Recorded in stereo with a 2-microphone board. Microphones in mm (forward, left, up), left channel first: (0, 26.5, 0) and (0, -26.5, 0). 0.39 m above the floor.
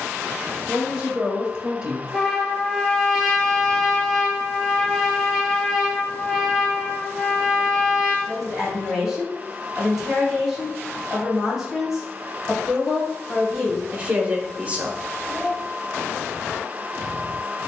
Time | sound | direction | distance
0.7 | a woman speaking | 15° right (ahead or behind) | 1.3 m
2.1 | a trumpet | 5° left (ahead or behind) | 1.2 m
8.3 | a woman speaking | 10° right (ahead or behind) | 2.0 m
13.9 | a woman speaking | 25° right (ahead or behind) | 1.0 m
15.3 | a child speaking | 35° right (ahead or behind) | 1.0 m